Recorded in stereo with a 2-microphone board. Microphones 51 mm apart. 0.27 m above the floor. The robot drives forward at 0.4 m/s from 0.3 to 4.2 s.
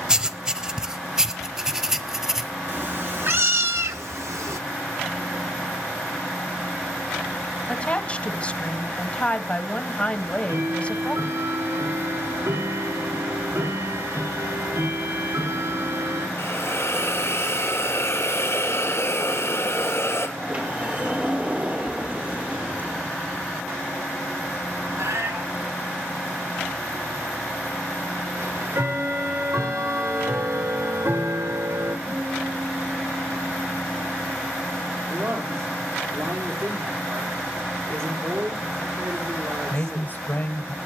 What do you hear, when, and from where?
0.1 s writing: 15° right (ahead or behind), 0.8 m; by 2.5 s 10° right (ahead or behind), 1.4 m
2.7 s a cat meowing: 40° right (ahead or behind), 1.1 m; by 4.6 s 70° right (ahead or behind), 0.8 m
7.7 s a woman speaking: 25° left (ahead or behind), 1.1 m
10.2 s ticking: 75° right (ahead or behind), 6 m
16.4 s a hiss: 55° left (ahead or behind), 4 m
20.4 s a sliding door: 35° right (ahead or behind), 5.5 m
24.9 s a cat meowing: 80° right, 4 m
28.4 s ticking: 90° right, 2.5 m
32.1 s a guitar: 75° right (ahead or behind), 9 m
35.1 s a man speaking: 70° right (ahead or behind), 6 m
39.7 s a man speaking: 45° left (ahead or behind), 1.2 m